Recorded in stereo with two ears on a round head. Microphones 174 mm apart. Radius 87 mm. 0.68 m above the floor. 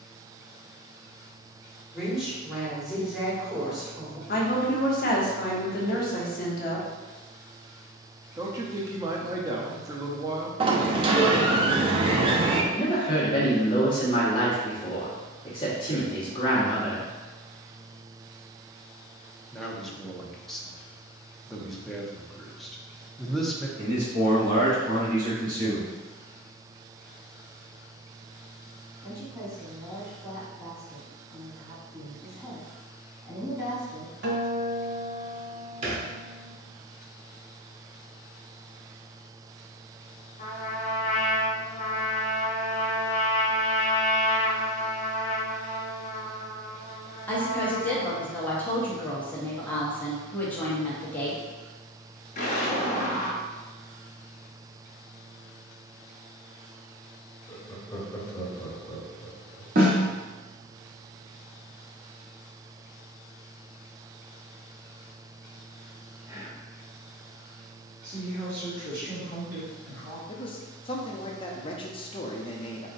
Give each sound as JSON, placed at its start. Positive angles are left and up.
{"t": 1.9, "sound": "a woman speaking", "side_deg": 0, "distance_m": 1.7}
{"t": 4.3, "sound": "a woman speaking", "side_deg": 50, "distance_m": 1.1}
{"t": 8.4, "sound": "a man speaking", "side_deg": -20, "distance_m": 0.6}
{"t": 10.6, "sound": "a sliding door", "side_deg": -25, "distance_m": 0.5}
{"t": 12.7, "sound": "a woman speaking", "side_deg": 25, "distance_m": 1.4}
{"t": 19.5, "sound": "a man speaking", "side_deg": 0, "distance_m": 0.6}
{"t": 23.8, "sound": "a man speaking", "side_deg": -45, "distance_m": 1.4}
{"t": 29.0, "sound": "a woman speaking", "side_deg": -15, "distance_m": 1.7}
{"t": 34.2, "sound": "a guitar", "side_deg": -60, "distance_m": 0.9}
{"t": 35.8, "sound": "a thud", "side_deg": -35, "distance_m": 0.9}
{"t": 40.4, "sound": "a trumpet", "side_deg": 35, "distance_m": 0.8}
{"t": 47.3, "sound": "a woman speaking", "side_deg": 10, "distance_m": 1.1}
{"t": 52.4, "sound": "an explosion", "side_deg": 40, "distance_m": 1.0}
{"t": 57.5, "sound": "laughter", "side_deg": 10, "distance_m": 0.9}
{"t": 59.8, "sound": "a snare drum", "side_deg": -50, "distance_m": 1.7}
{"t": 66.3, "sound": "whispering", "side_deg": -15, "distance_m": 1.2}
{"t": 68.0, "sound": "a woman speaking", "side_deg": -45, "distance_m": 1.6}
{"t": 70.3, "sound": "a man speaking", "side_deg": 25, "distance_m": 0.6}